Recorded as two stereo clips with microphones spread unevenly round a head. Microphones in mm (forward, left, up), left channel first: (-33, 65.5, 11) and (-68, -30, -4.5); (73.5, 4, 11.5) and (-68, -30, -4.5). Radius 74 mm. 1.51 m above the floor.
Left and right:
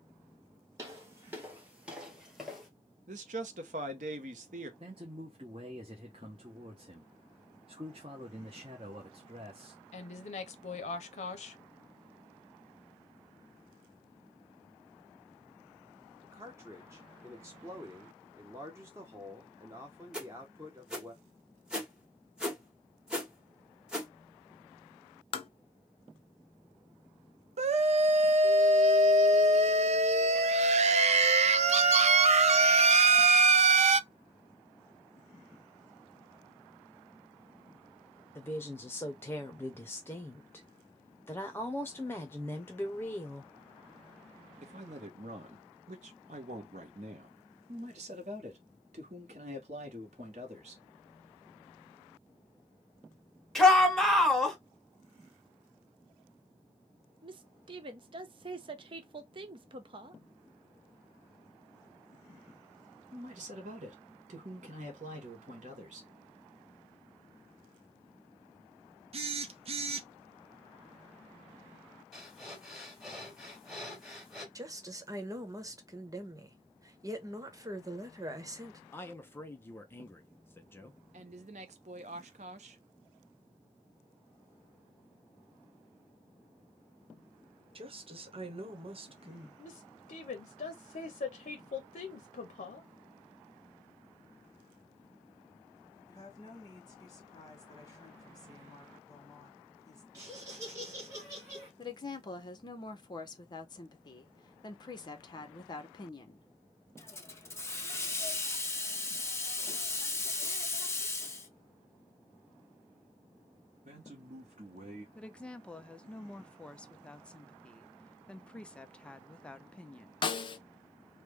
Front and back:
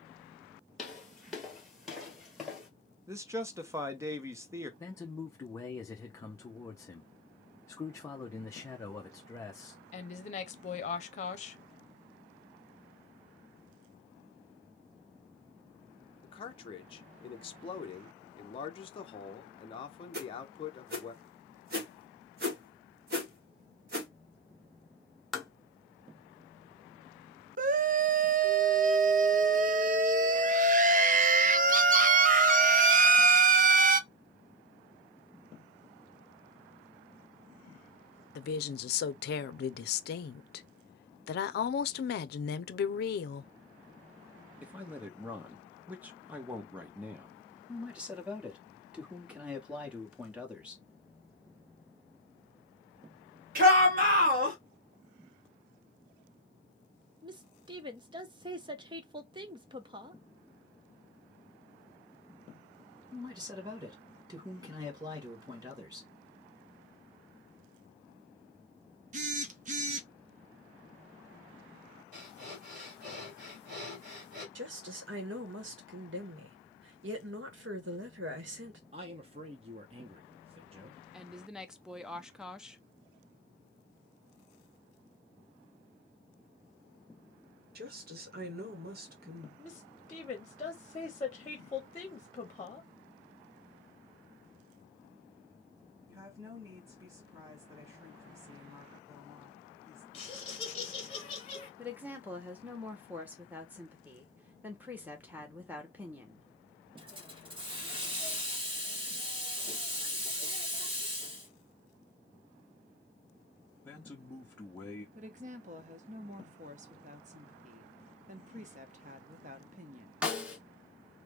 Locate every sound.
0.8 s footsteps: 60° right, 1.6 m; by 2.7 s 90° left, 1.5 m
3.1 s a man speaking: 95° right, 0.8 m
4.8 s a man speaking: 60° right, 0.6 m
9.9 s a woman speaking: 60° left, 0.6 m
16.2 s a man speaking: 45° right, 0.7 m
20.1 s a whoosh: 165° left, 1.4 m
25.3 s tapping: 105° left, 0.6 m
27.6 s a scream: 130° right, 0.5 m
38.4 s a woman speaking: 5° right, 0.5 m
44.6 s a man speaking: 85° right, 0.9 m
47.7 s a man speaking: 85° right, 1.2 m
53.5 s a shout: 155° left, 1.6 m
57.2 s a woman speaking: 115° right, 0.5 m
63.1 s a man speaking: 100° right, 1.7 m
69.1 s a phone buzzing: 130° right, 0.7 m
72.1 s breathing: 160° left, 1.9 m
74.5 s a woman speaking: 170° right, 1.1 m
78.9 s a man speaking: 135° left, 0.6 m
81.1 s a woman speaking: 80° right, 0.5 m
87.8 s a woman speaking: 140° right, 1.0 m
89.6 s a woman speaking: 85° left, 0.8 m
96.1 s a woman speaking: 120° left, 1.4 m
100.1 s laughter: 35° right, 1.4 m
101.8 s a woman speaking: 110° left, 1.0 m
107.0 s a hiss: 135° left, 1.1 m
113.8 s a man speaking: 65° right, 1.0 m
115.2 s a woman speaking: 155° left, 0.6 m
120.2 s a snare drum: 115° left, 0.7 m